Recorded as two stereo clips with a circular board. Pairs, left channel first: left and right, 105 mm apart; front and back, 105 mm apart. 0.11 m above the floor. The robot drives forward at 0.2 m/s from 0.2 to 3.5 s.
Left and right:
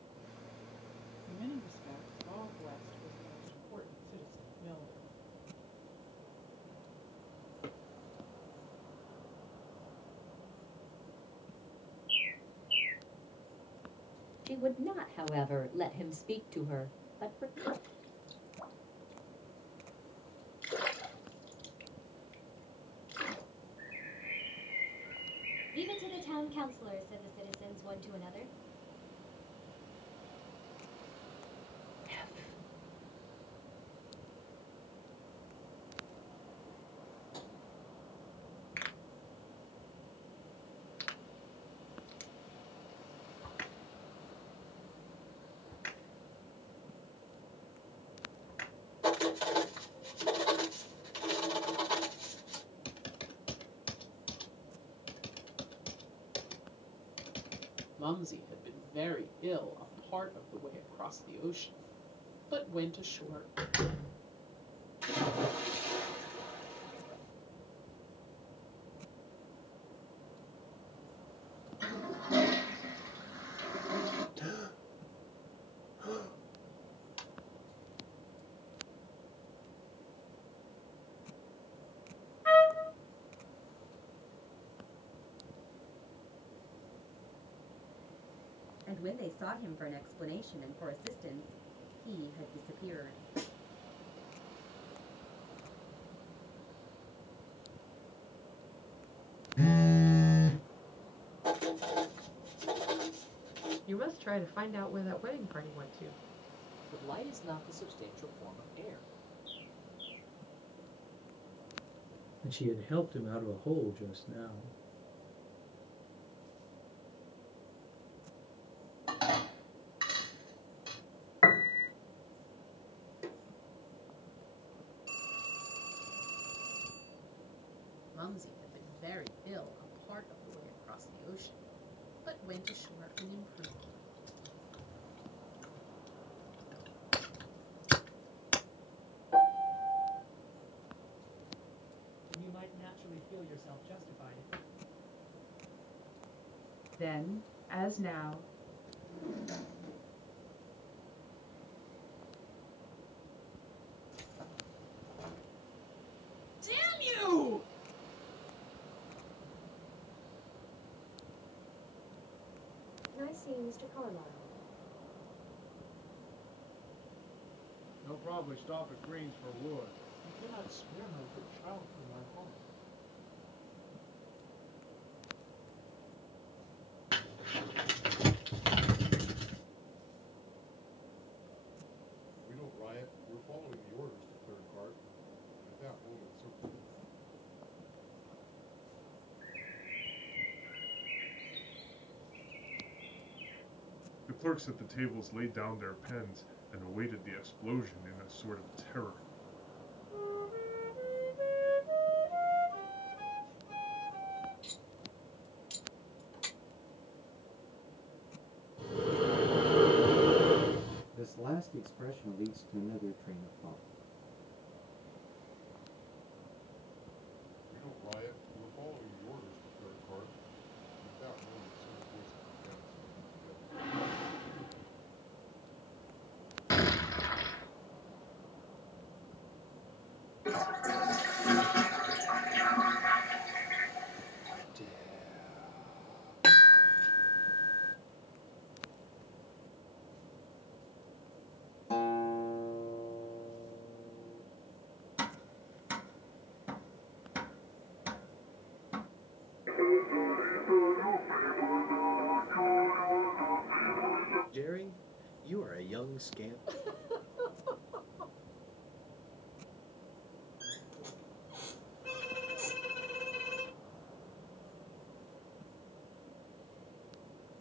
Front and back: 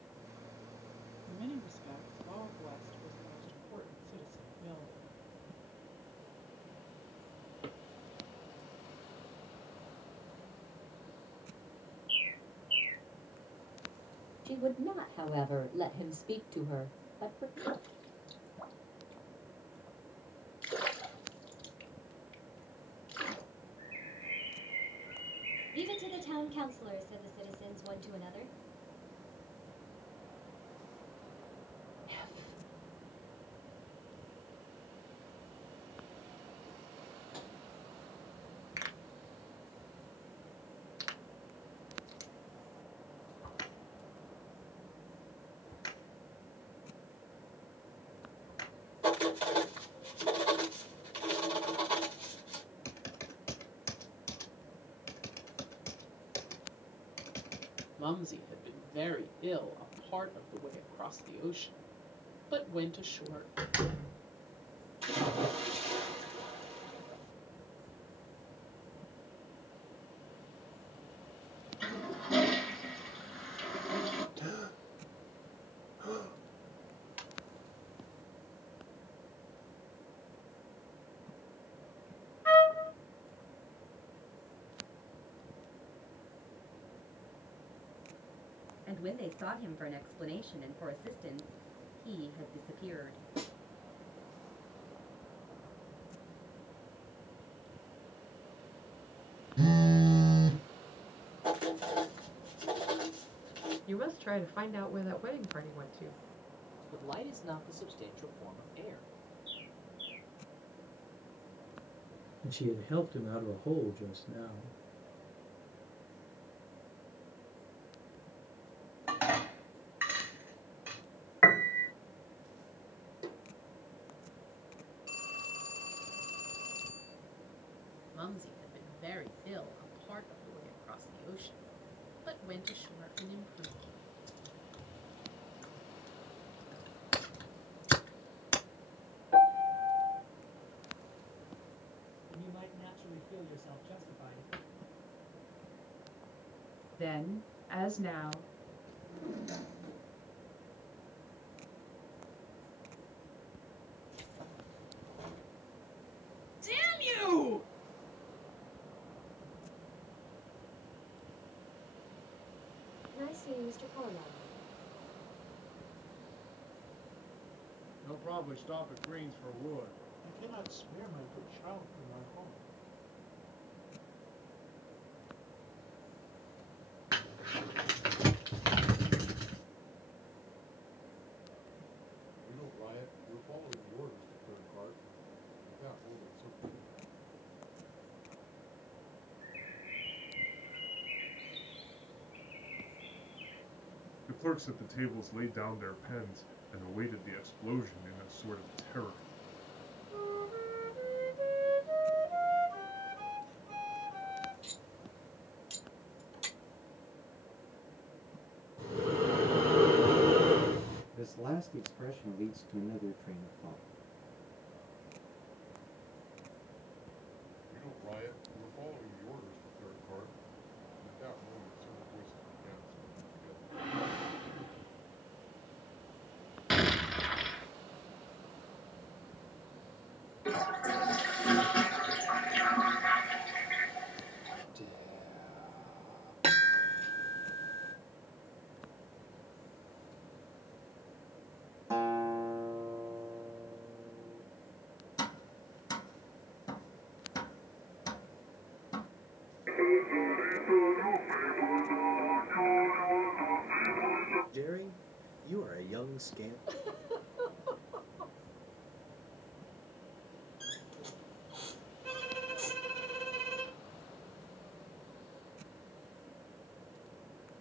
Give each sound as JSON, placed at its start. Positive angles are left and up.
{"t": 1.3, "sound": "a woman speaking", "azimuth_deg": -160, "distance_m": 3.0}
{"t": 7.6, "sound": "a drawer", "azimuth_deg": 145, "distance_m": 1.4}
{"t": 12.1, "sound": "a bird", "azimuth_deg": 165, "distance_m": 1.1}
{"t": 14.4, "sound": "a woman speaking", "azimuth_deg": -165, "distance_m": 2.5}
{"t": 17.6, "sound": "a splash", "azimuth_deg": 55, "distance_m": 1.6}
{"t": 23.8, "sound": "a bird", "azimuth_deg": -155, "distance_m": 3.0}
{"t": 25.7, "sound": "a woman speaking", "azimuth_deg": -165, "distance_m": 3.0}
{"t": 32.1, "sound": "whispering", "azimuth_deg": -165, "distance_m": 1.7}
{"t": 37.3, "sound": "tapping", "azimuth_deg": 105, "distance_m": 2.0}
{"t": 38.8, "sound": "a pop", "azimuth_deg": 145, "distance_m": 1.0}
{"t": 43.4, "sound": "a crack", "azimuth_deg": 30, "distance_m": 1.1}
{"t": 49.0, "sound": "writing", "azimuth_deg": -140, "distance_m": 4.0}
{"t": 52.9, "sound": "typing on a keyboard", "azimuth_deg": 65, "distance_m": 1.1}
{"t": 58.0, "sound": "a woman speaking", "azimuth_deg": -145, "distance_m": 3.0}
{"t": 63.6, "sound": "a door slam", "azimuth_deg": -140, "distance_m": 0.8}
{"t": 65.0, "sound": "a splash", "azimuth_deg": -160, "distance_m": 2.0}
{"t": 71.8, "sound": "a toilet flushing", "azimuth_deg": -85, "distance_m": 1.1}
{"t": 74.4, "sound": "a gasp", "azimuth_deg": -135, "distance_m": 3.5}
{"t": 77.2, "sound": "a ringtone", "azimuth_deg": 110, "distance_m": 1.3}
{"t": 82.5, "sound": "a trumpet", "azimuth_deg": 45, "distance_m": 1.0}
{"t": 88.9, "sound": "a woman speaking", "azimuth_deg": -120, "distance_m": 1.4}
{"t": 93.4, "sound": "a snare drum", "azimuth_deg": -155, "distance_m": 4.0}
{"t": 99.6, "sound": "a phone buzzing", "azimuth_deg": 155, "distance_m": 0.7}
{"t": 101.4, "sound": "writing", "azimuth_deg": -135, "distance_m": 2.0}
{"t": 103.9, "sound": "a woman speaking", "azimuth_deg": -140, "distance_m": 1.1}
{"t": 106.9, "sound": "a man speaking", "azimuth_deg": -140, "distance_m": 3.5}
{"t": 109.5, "sound": "a bird", "azimuth_deg": 80, "distance_m": 1.2}
{"t": 112.4, "sound": "a man speaking", "azimuth_deg": -165, "distance_m": 1.5}
{"t": 119.1, "sound": "dishes clattering", "azimuth_deg": -115, "distance_m": 1.1}
{"t": 121.4, "sound": "a piano", "azimuth_deg": 65, "distance_m": 0.5}
{"t": 123.2, "sound": "a snare drum", "azimuth_deg": -145, "distance_m": 0.7}
{"t": 125.1, "sound": "a phone ringing", "azimuth_deg": -135, "distance_m": 1.6}
{"t": 128.1, "sound": "a woman speaking", "azimuth_deg": -120, "distance_m": 1.2}
{"t": 132.7, "sound": "chewing", "azimuth_deg": 40, "distance_m": 1.4}
{"t": 139.3, "sound": "a piano", "azimuth_deg": -125, "distance_m": 2.5}
{"t": 142.3, "sound": "a man speaking", "azimuth_deg": 180, "distance_m": 2.5}
{"t": 144.5, "sound": "a cupboard door", "azimuth_deg": -75, "distance_m": 0.9}
{"t": 147.0, "sound": "a woman speaking", "azimuth_deg": 60, "distance_m": 1.6}
{"t": 148.9, "sound": "a drawer", "azimuth_deg": 135, "distance_m": 1.1}
{"t": 154.1, "sound": "keys jangling", "azimuth_deg": -165, "distance_m": 2.5}
{"t": 156.6, "sound": "a shout", "azimuth_deg": -125, "distance_m": 2.0}
{"t": 163.1, "sound": "a woman speaking", "azimuth_deg": -155, "distance_m": 3.0}
{"t": 168.0, "sound": "a man speaking", "azimuth_deg": 65, "distance_m": 1.6}
{"t": 170.2, "sound": "a man speaking", "azimuth_deg": -145, "distance_m": 3.5}
{"t": 177.1, "sound": "crumpling", "azimuth_deg": -125, "distance_m": 2.5}
{"t": 182.4, "sound": "a man speaking", "azimuth_deg": -175, "distance_m": 2.5}
{"t": 186.6, "sound": "a squeak", "azimuth_deg": -140, "distance_m": 0.7}
{"t": 189.4, "sound": "a bird", "azimuth_deg": 15, "distance_m": 0.7}
{"t": 194.3, "sound": "a man speaking", "azimuth_deg": 20, "distance_m": 1.1}
{"t": 200.1, "sound": "a flute", "azimuth_deg": -130, "distance_m": 1.3}
{"t": 204.6, "sound": "cutlery clinking", "azimuth_deg": 175, "distance_m": 1.7}
{"t": 208.8, "sound": "breathing", "azimuth_deg": -125, "distance_m": 2.0}
{"t": 211.1, "sound": "a man speaking", "azimuth_deg": -135, "distance_m": 1.7}
{"t": 217.7, "sound": "a man speaking", "azimuth_deg": 115, "distance_m": 2.0}
{"t": 223.7, "sound": "a whoosh", "azimuth_deg": 135, "distance_m": 1.4}
{"t": 226.7, "sound": "an explosion", "azimuth_deg": 90, "distance_m": 0.7}
{"t": 230.4, "sound": "a toilet flushing", "azimuth_deg": 65, "distance_m": 0.9}
{"t": 234.8, "sound": "whispering", "azimuth_deg": -175, "distance_m": 2.5}
{"t": 236.4, "sound": "a chime", "azimuth_deg": 170, "distance_m": 1.6}
{"t": 241.9, "sound": "a guitar", "azimuth_deg": 115, "distance_m": 0.9}
{"t": 245.2, "sound": "tapping", "azimuth_deg": -25, "distance_m": 0.7}
{"t": 249.7, "sound": "singing", "azimuth_deg": -120, "distance_m": 2.5}
{"t": 254.5, "sound": "a man speaking", "azimuth_deg": 155, "distance_m": 1.4}
{"t": 256.7, "sound": "a giggle", "azimuth_deg": -140, "distance_m": 4.0}
{"t": 260.6, "sound": "a squeak", "azimuth_deg": -155, "distance_m": 2.0}
{"t": 262.0, "sound": "a violin", "azimuth_deg": -150, "distance_m": 4.0}